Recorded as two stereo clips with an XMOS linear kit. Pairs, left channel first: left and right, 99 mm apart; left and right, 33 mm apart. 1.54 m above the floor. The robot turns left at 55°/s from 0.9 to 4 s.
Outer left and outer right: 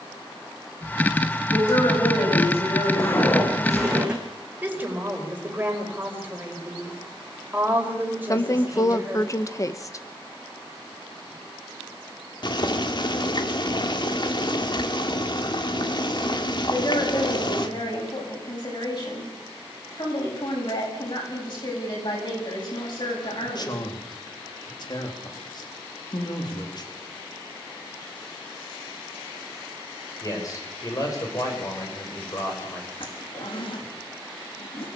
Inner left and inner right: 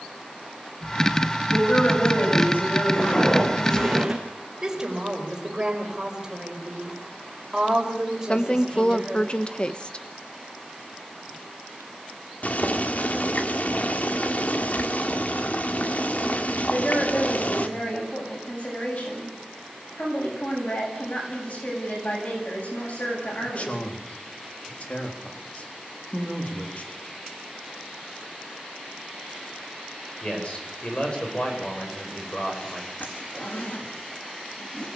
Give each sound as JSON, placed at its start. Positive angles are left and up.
{"t": 1.5, "sound": "a woman speaking", "azimuth_deg": 155, "distance_m": 9.0}
{"t": 3.0, "sound": "footsteps", "side_deg": 35, "distance_m": 5.0}
{"t": 4.6, "sound": "a woman speaking", "side_deg": -20, "distance_m": 5.5}
{"t": 8.3, "sound": "a woman speaking", "side_deg": 35, "distance_m": 1.3}
{"t": 12.4, "sound": "boiling", "side_deg": 50, "distance_m": 1.7}
{"t": 16.7, "sound": "a woman speaking", "side_deg": 50, "distance_m": 10.0}
{"t": 23.4, "sound": "a man speaking", "side_deg": 45, "distance_m": 3.5}
{"t": 30.2, "sound": "a man speaking", "side_deg": 40, "distance_m": 6.5}
{"t": 33.0, "sound": "a zipper", "side_deg": 60, "distance_m": 3.5}